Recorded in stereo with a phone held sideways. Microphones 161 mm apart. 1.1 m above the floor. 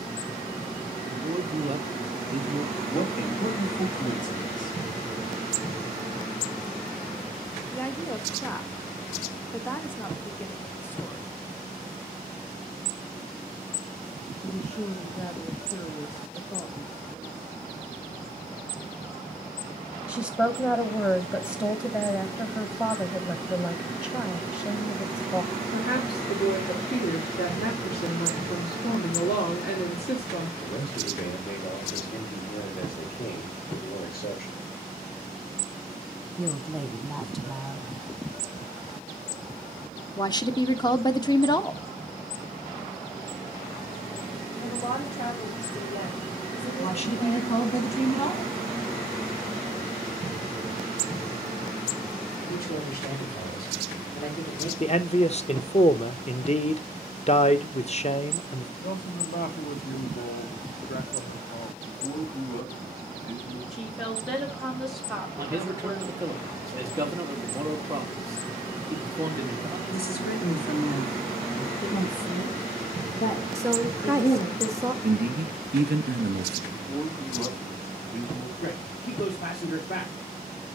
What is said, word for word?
Boy grew up thinking, what a wonderful coincidence. The idea of trap, but that is not the beginning of the story. It is surely rather a curious thought. She spoke not a word, but stole to bed after her father had left her like a child, ashamed of its fault. Perhaps the boy had feared that Macpherson might come storming along and insist on the rest of the band made off as empty-handed as they came, with one exception. The old lady laughed aloud. Why should it be recalled by the dream at all? And a lot of travelers must be yet. Why should it be recalled by the dream at all? And I think it must be the envious informer, indeed, died with shame and he fell dead upon the spot. On his return to the Philippines as governor of the Moro province, he performed in the This is written from the that so this indeed, even animals. Keep those passengers back.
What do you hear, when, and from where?
1.1 s a man speaking: 45° right (ahead or behind), 0.7 m
2.9 s a man speaking: 55° left (ahead or behind), 2.5 m
7.7 s a woman speaking: 15° left (ahead or behind), 1.1 m
14.4 s a woman speaking: 15° left (ahead or behind), 0.9 m
20.1 s a woman speaking: 20° left (ahead or behind), 0.7 m
25.7 s a woman speaking: 75° left (ahead or behind), 2.0 m
30.6 s a man speaking: 85° left, 4.5 m
36.4 s a woman speaking: centre (ahead or behind), 0.8 m
40.2 s a woman speaking: 25° left (ahead or behind), 0.6 m
44.5 s a woman speaking: 45° left (ahead or behind), 4 m
46.8 s a woman speaking: 40° left (ahead or behind), 1.8 m
52.4 s a man speaking: 65° left (ahead or behind), 5 m
54.8 s a man speaking: 40° left (ahead or behind), 0.7 m
58.8 s a man speaking: 75° left (ahead or behind), 1.2 m
61.8 s a man speaking: 60° left (ahead or behind), 4 m
63.7 s a woman speaking: centre (ahead or behind), 3 m
65.4 s a man speaking: 20° right (ahead or behind), 1.6 m
69.9 s a woman speaking: 75° left (ahead or behind), 2.5 m
71.8 s a woman speaking: 55° left (ahead or behind), 1.8 m
73.5 s a woman speaking: 20° right (ahead or behind), 1.4 m
75.0 s a man speaking: 80° right, 1.0 m
76.7 s a man speaking: 15° left (ahead or behind), 3 m
78.6 s a man speaking: 80° left, 1.9 m